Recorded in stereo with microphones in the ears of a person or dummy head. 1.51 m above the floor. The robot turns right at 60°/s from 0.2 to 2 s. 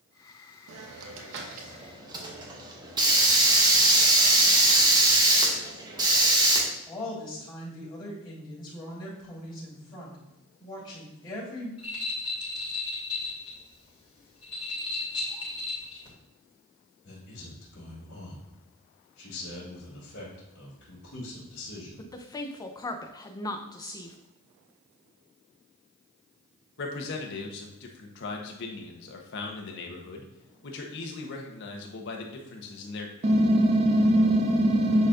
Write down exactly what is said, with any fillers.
All this time, the other Indians were on their ponies in front, watching every... That isn't going on, she said with an effect of conclusive decision. But the fateful carpet had not deceived. Representatives of different tribes of Indians are found in the neighborhood, which are easily recognizable by the differences in their...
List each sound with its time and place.
0.7 s a hiss: 105° right, 0.9 m; by 6.7 s 25° right, 0.9 m
6.9 s a woman speaking: 25° left (ahead or behind), 3.5 m
11.8 s a rattle: 25° left (ahead or behind), 3.5 m
17.0 s a man speaking: 60° left (ahead or behind), 3.5 m
22.0 s a woman speaking: 20° left (ahead or behind), 0.6 m
26.8 s a man speaking: 65° left (ahead or behind), 1.1 m
33.2 s typing on a keyboard: 35° right (ahead or behind), 0.8 m